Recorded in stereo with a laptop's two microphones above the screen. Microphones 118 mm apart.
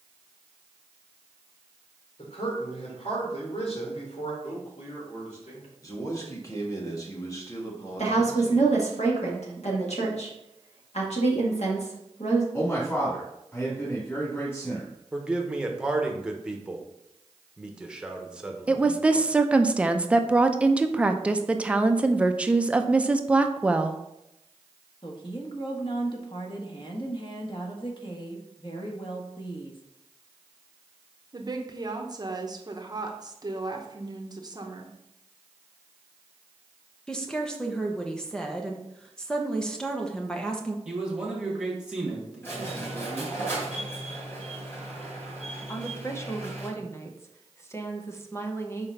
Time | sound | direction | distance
2.2 | a man speaking | 60° left (ahead or behind) | 3 m
4.4 | a man speaking | 75° left (ahead or behind) | 2.5 m
5.8 | a man speaking | 25° left (ahead or behind) | 1.3 m
8.0 | a woman speaking | 65° left (ahead or behind) | 2.0 m
12.5 | a man speaking | 25° left (ahead or behind) | 2.5 m
15.1 | a man speaking | 5° right (ahead or behind) | 1.0 m
18.7 | a woman speaking | 10° right (ahead or behind) | 0.5 m
25.0 | a woman speaking | 45° left (ahead or behind) | 1.4 m
31.3 | a woman speaking | 35° right (ahead or behind) | 0.9 m
37.1 | a woman speaking | 5° left (ahead or behind) | 0.7 m
40.9 | a man speaking | 5° right (ahead or behind) | 1.7 m
42.4 | a squeak | 20° left (ahead or behind) | 2.0 m
45.7 | a woman speaking | 20° left (ahead or behind) | 0.7 m